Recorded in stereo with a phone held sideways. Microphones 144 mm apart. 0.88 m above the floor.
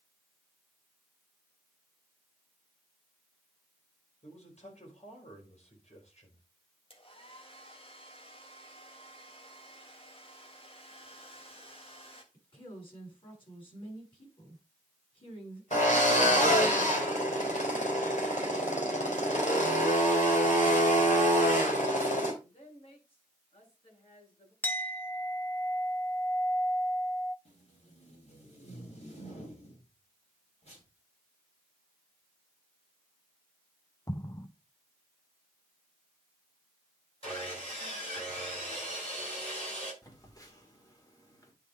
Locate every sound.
4.2 s a man speaking: 55° left (ahead or behind), 5 m
6.9 s a hair dryer: 45° left (ahead or behind), 1.6 m
12.3 s a woman speaking: 40° left (ahead or behind), 7 m
15.7 s a drill: 65° left (ahead or behind), 3.5 m
22.4 s a woman speaking: 50° left (ahead or behind), 7.5 m
24.6 s a clink: 15° left (ahead or behind), 0.9 m
27.4 s tape being pulled: 55° left (ahead or behind), 3 m
34.1 s an explosion: 25° left (ahead or behind), 0.6 m
37.2 s sawing: 50° left (ahead or behind), 6.5 m
40.0 s a phone buzzing: 25° left (ahead or behind), 2.0 m